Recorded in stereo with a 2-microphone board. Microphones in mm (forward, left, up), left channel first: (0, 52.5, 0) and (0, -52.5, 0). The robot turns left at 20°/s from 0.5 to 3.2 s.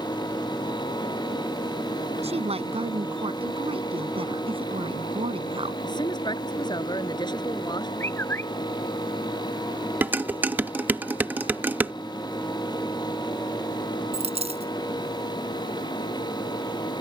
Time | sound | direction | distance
2.2 | a woman speaking | 80° right | ?
5.8 | a woman speaking | 45° left (ahead or behind) | ?
8.0 | a bird | 25° left (ahead or behind) | ?
10.0 | dishes clattering | 15° right (ahead or behind) | ?
14.1 | a dropped coin | 80° right | ?